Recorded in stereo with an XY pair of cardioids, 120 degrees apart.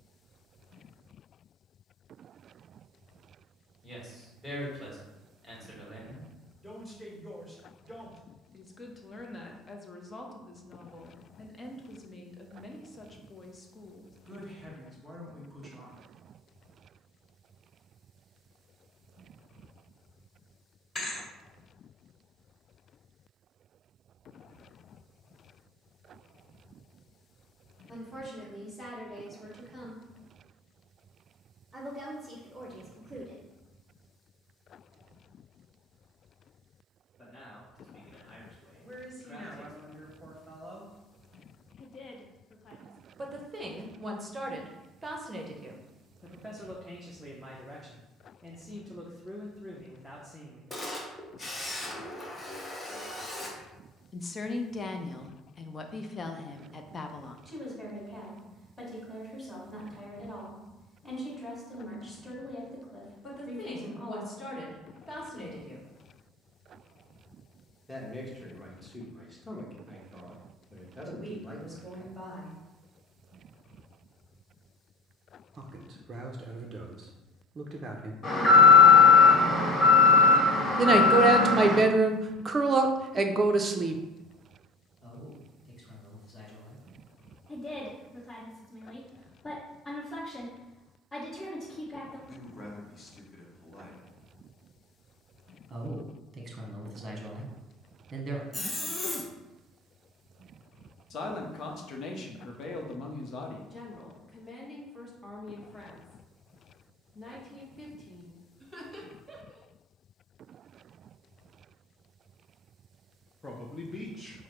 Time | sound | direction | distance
3.8 | a man speaking | straight ahead | 1.7 m
6.6 | a man speaking | 5° left | 1.7 m
8.5 | a woman speaking | 25° left | 0.7 m
14.3 | a woman speaking | 15° right | 1.6 m
20.9 | a thud | 25° left | 2.0 m
27.9 | a woman speaking | 15° left | 1.6 m
31.7 | a woman speaking | 15° right | 0.9 m
37.2 | a man speaking | 30° left | 1.2 m
38.8 | a woman speaking | 20° right | 1.0 m
41.8 | a woman speaking | 40° left | 0.9 m
43.2 | a woman speaking | 20° right | 0.8 m
46.2 | a man speaking | straight ahead | 0.7 m
50.7 | a camera shutter | 25° left | 1.0 m
54.1 | a woman speaking | 30° left | 0.5 m
57.5 | a woman speaking | 10° left | 1.9 m
63.2 | a woman speaking | 25° left | 1.7 m
67.9 | a man speaking | 5° left | 1.1 m
71.0 | a woman speaking | straight ahead | 1.8 m
75.5 | a man speaking | 35° right | 0.5 m
78.2 | an alarm | 40° left | 1.5 m
80.8 | a woman speaking | 30° right | 0.5 m
85.0 | a man speaking | 35° left | 2.0 m
87.5 | a woman speaking | 25° left | 1.2 m
92.3 | a man speaking | 30° left | 1.2 m
95.7 | a man speaking | 30° right | 1.0 m
98.5 | a zipper | 15° left | 0.7 m
101.1 | a man speaking | 55° left | 0.8 m
103.7 | a woman speaking | 15° left | 0.9 m
108.6 | laughter | 15° right | 1.3 m
113.4 | a man speaking | 20° left | 0.5 m